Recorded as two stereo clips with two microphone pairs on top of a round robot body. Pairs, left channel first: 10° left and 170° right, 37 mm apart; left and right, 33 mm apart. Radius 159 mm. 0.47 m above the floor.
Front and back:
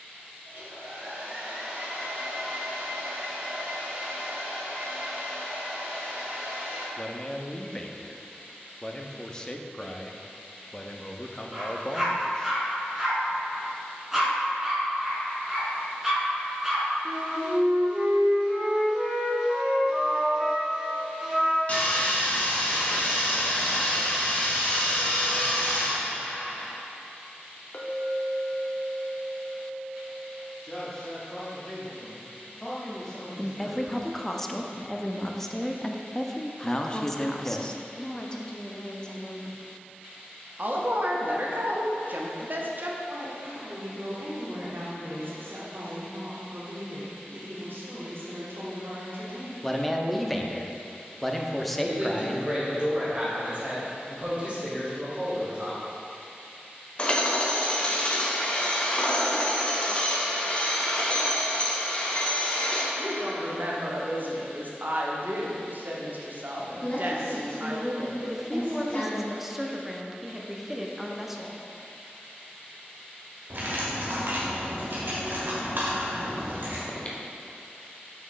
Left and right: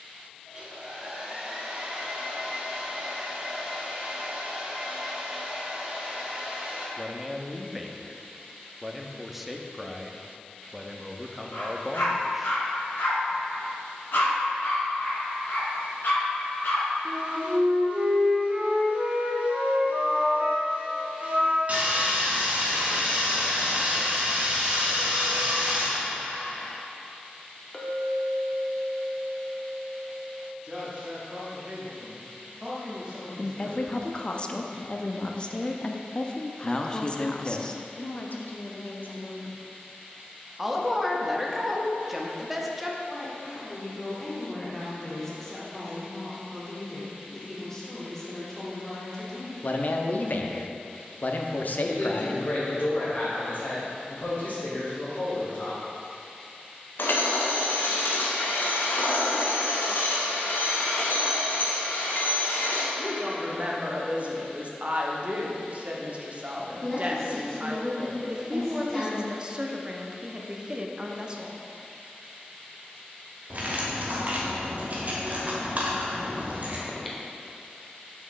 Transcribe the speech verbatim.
Let a man lead me. Let him forsake pride. Let him overcome all bondage. In every public hostel, every monastery, and every now she's been pissed. All aboard, let her go. Jump the best jump. We go anywhere nowadays except following along or reading the evil stories that are told of our entertainment. Let a man lead me. Let him forsake pride. He grabbed the door hat on his head and poked his finger through a hole at the top. You don't remember Elizabeth. I do, said Mister Salvin. Yes, I do. With few more pieces of surturbrand, he had refitted our vessel.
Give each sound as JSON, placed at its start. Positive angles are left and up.
{"t": 0.5, "sound": "a hair dryer", "azimuth_deg": -150, "distance_m": 1.6}
{"t": 7.0, "sound": "a man speaking", "azimuth_deg": -15, "distance_m": 0.9}
{"t": 11.5, "sound": "a dog barking", "azimuth_deg": 110, "distance_m": 2.0}
{"t": 17.1, "sound": "a flute", "azimuth_deg": -95, "distance_m": 1.6}
{"t": 21.7, "sound": "sawing", "azimuth_deg": -45, "distance_m": 1.9}
{"t": 27.7, "sound": "a clink", "azimuth_deg": 10, "distance_m": 1.2}
{"t": 30.6, "sound": "a man speaking", "azimuth_deg": -50, "distance_m": 1.3}
{"t": 33.4, "sound": "a woman speaking", "azimuth_deg": 40, "distance_m": 0.8}
{"t": 36.6, "sound": "a man speaking", "azimuth_deg": 20, "distance_m": 0.8}
{"t": 38.0, "sound": "a woman speaking", "azimuth_deg": 55, "distance_m": 1.1}
{"t": 40.6, "sound": "a woman speaking", "azimuth_deg": -165, "distance_m": 1.1}
{"t": 43.1, "sound": "a woman speaking", "azimuth_deg": 165, "distance_m": 1.7}
{"t": 49.6, "sound": "a man speaking", "azimuth_deg": 75, "distance_m": 0.9}
{"t": 51.9, "sound": "a man speaking", "azimuth_deg": 130, "distance_m": 2.5}
{"t": 57.0, "sound": "hammering", "azimuth_deg": 70, "distance_m": 1.0}
{"t": 63.0, "sound": "a woman speaking", "azimuth_deg": -130, "distance_m": 1.2}
{"t": 66.8, "sound": "a woman speaking", "azimuth_deg": 0, "distance_m": 1.6}
{"t": 68.2, "sound": "a woman speaking", "azimuth_deg": -65, "distance_m": 1.0}
{"t": 73.5, "sound": "cutlery clinking", "azimuth_deg": -135, "distance_m": 1.3}
{"t": 76.9, "sound": "breathing", "azimuth_deg": -10, "distance_m": 1.4}